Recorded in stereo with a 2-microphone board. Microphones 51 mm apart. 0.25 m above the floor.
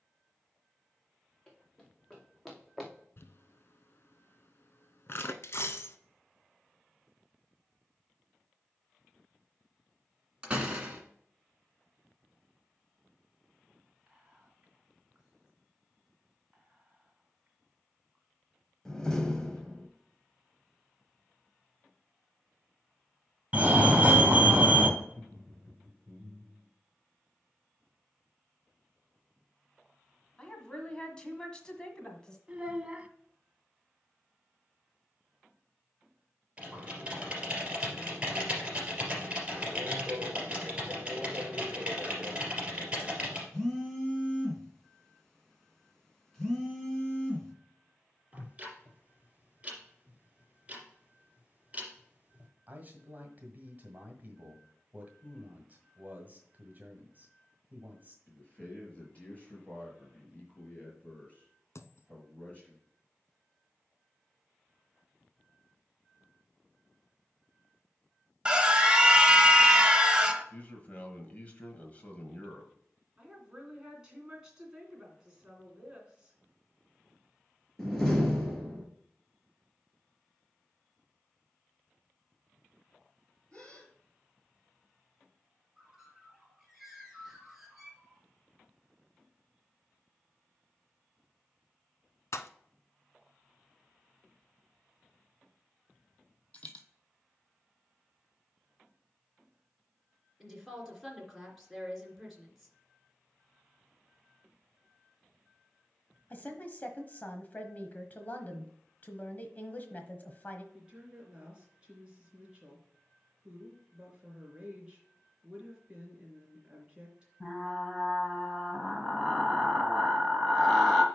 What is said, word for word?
I have really had too much to think about this. I should like to be to my people what Uhland was to the Germans. He wants. Can the fate of the dear survivor be equally adverse? How grudgingly. These are found in Eastern and Southern Europe. I have really had too much to think about to settle this. In default of thunderclaps, there is impertinence. I sent my second son, Fred Meeker, to London to learn the English methods of fighting. He turned at last to Missus Mitchell, who, but for her rage, would have been in an abject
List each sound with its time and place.
1.5 s running footsteps: 15° left (ahead or behind), 4 m; by 2.9 s centre (ahead or behind), 2.0 m
3.2 s crumpling: 55° left (ahead or behind), 0.7 m
5.4 s a dropped coin: 60° left (ahead or behind), 0.7 m
10.4 s a door slam: 20° right (ahead or behind), 1.7 m
14.1 s whispering: 15° right (ahead or behind), 2.5 m
18.9 s a door slam: 15° left (ahead or behind), 1.0 m
23.5 s a fire alarm: 30° right (ahead or behind), 2 m
25.0 s laughter: 25° left (ahead or behind), 2.5 m
30.4 s a woman speaking: 20° left (ahead or behind), 1.5 m
32.5 s a child speaking: 25° right (ahead or behind), 1.3 m
36.6 s typing on a keyboard: 20° right (ahead or behind), 3 m
43.5 s a phone buzzing: 10° left (ahead or behind), 2 m
48.3 s ticking: 25° right (ahead or behind), 4 m
52.7 s a man speaking: 35° right (ahead or behind), 1.7 m
58.3 s a man speaking: 25° left (ahead or behind), 4.5 m
61.8 s a dropped coin: 70° left (ahead or behind), 0.7 m
68.5 s a scream: 20° right (ahead or behind), 0.9 m
70.5 s a man speaking: 30° left (ahead or behind), 1.6 m
73.2 s a woman speaking: 15° right (ahead or behind), 3 m
77.8 s a door slam: 5° left (ahead or behind), 3 m
83.5 s a gasp: 20° left (ahead or behind), 2.0 m
85.8 s a bird: 5° right (ahead or behind), 2 m
92.3 s a pop: 70° left (ahead or behind), 0.6 m
96.5 s a dropped coin: 25° left (ahead or behind), 1.0 m
100.4 s a woman speaking: centre (ahead or behind), 3 m
106.3 s a woman speaking: 35° left (ahead or behind), 1.2 m
110.7 s a woman speaking: 15° right (ahead or behind), 3.5 m
117.4 s frying: 5° left (ahead or behind), 1.9 m